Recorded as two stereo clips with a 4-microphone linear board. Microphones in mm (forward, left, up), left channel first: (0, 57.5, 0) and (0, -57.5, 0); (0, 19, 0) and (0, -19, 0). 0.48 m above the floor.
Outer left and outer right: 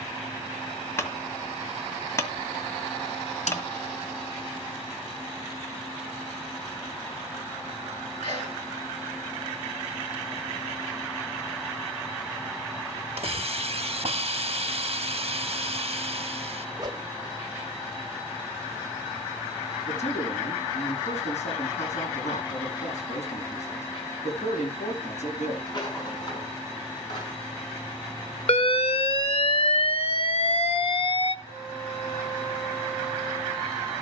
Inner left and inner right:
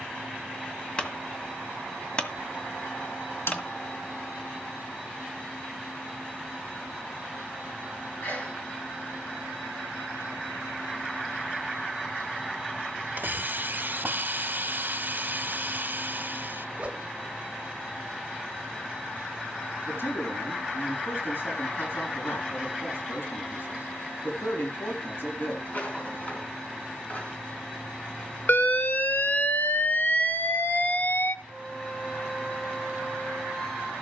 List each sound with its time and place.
1.0 s a clunk: 25° left (ahead or behind), 1.8 m
3.5 s a snare drum: 80° left, 1.7 m
8.2 s a sneeze: 40° left (ahead or behind), 7.5 m
13.2 s a hiss: 55° right (ahead or behind), 0.8 m
16.8 s a whoosh: 40° right (ahead or behind), 1.0 m
19.9 s a man speaking: 70° left (ahead or behind), 5 m
25.7 s a rattle: 40° left (ahead or behind), 4 m
28.5 s an alarm: 55° left (ahead or behind), 0.9 m
31.4 s a flute: 10° left (ahead or behind), 5.5 m